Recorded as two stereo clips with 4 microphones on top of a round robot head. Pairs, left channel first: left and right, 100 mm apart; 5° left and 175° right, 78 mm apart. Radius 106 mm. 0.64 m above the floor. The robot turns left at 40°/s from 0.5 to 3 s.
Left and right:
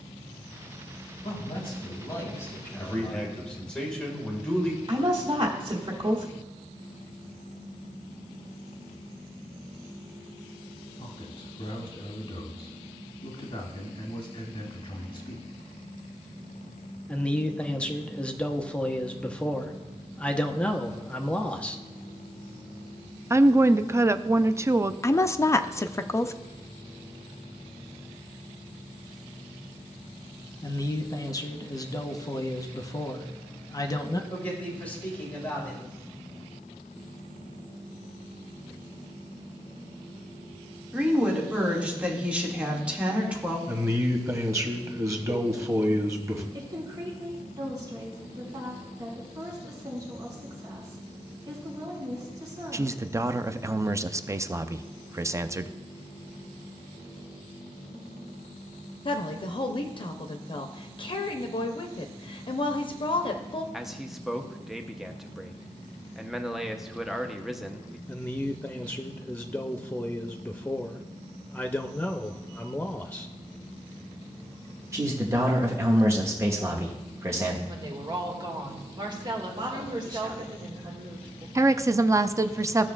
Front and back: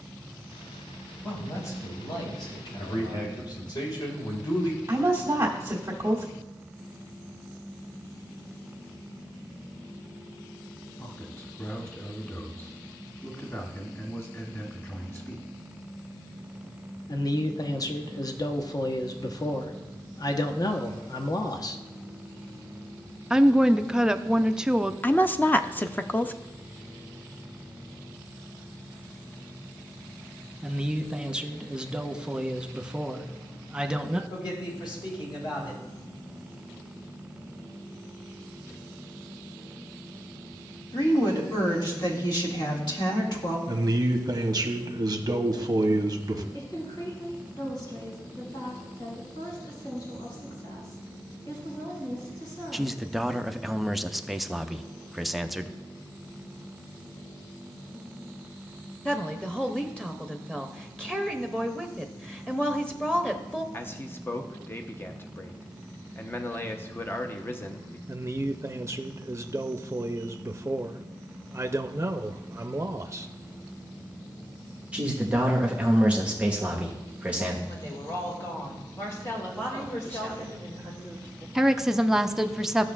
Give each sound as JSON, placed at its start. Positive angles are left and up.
{"t": 1.2, "sound": "a man speaking", "azimuth_deg": 70, "distance_m": 3.5}
{"t": 2.8, "sound": "a man speaking", "azimuth_deg": 20, "distance_m": 3.0}
{"t": 4.9, "sound": "a woman speaking", "azimuth_deg": -110, "distance_m": 2.0}
{"t": 11.0, "sound": "a man speaking", "azimuth_deg": 60, "distance_m": 2.5}
{"t": 17.1, "sound": "a man speaking", "azimuth_deg": 15, "distance_m": 1.0}
{"t": 23.3, "sound": "a woman speaking", "azimuth_deg": -105, "distance_m": 0.5}
{"t": 25.0, "sound": "a woman speaking", "azimuth_deg": 55, "distance_m": 0.6}
{"t": 30.6, "sound": "a man speaking", "azimuth_deg": 115, "distance_m": 1.0}
{"t": 34.3, "sound": "a man speaking", "azimuth_deg": 15, "distance_m": 4.0}
{"t": 40.9, "sound": "a woman speaking", "azimuth_deg": -10, "distance_m": 2.0}
{"t": 43.7, "sound": "a man speaking", "azimuth_deg": -145, "distance_m": 1.2}
{"t": 46.5, "sound": "a woman speaking", "azimuth_deg": -40, "distance_m": 5.0}
{"t": 52.7, "sound": "a man speaking", "azimuth_deg": -85, "distance_m": 0.6}
{"t": 59.0, "sound": "a woman speaking", "azimuth_deg": 85, "distance_m": 0.8}
{"t": 63.7, "sound": "a man speaking", "azimuth_deg": -5, "distance_m": 0.8}
{"t": 68.1, "sound": "a man speaking", "azimuth_deg": 160, "distance_m": 0.6}
{"t": 74.9, "sound": "a man speaking", "azimuth_deg": -115, "distance_m": 1.1}
{"t": 77.7, "sound": "a woman speaking", "azimuth_deg": -45, "distance_m": 2.0}
{"t": 79.6, "sound": "a woman speaking", "azimuth_deg": -50, "distance_m": 1.9}
{"t": 81.5, "sound": "a woman speaking", "azimuth_deg": -95, "distance_m": 0.6}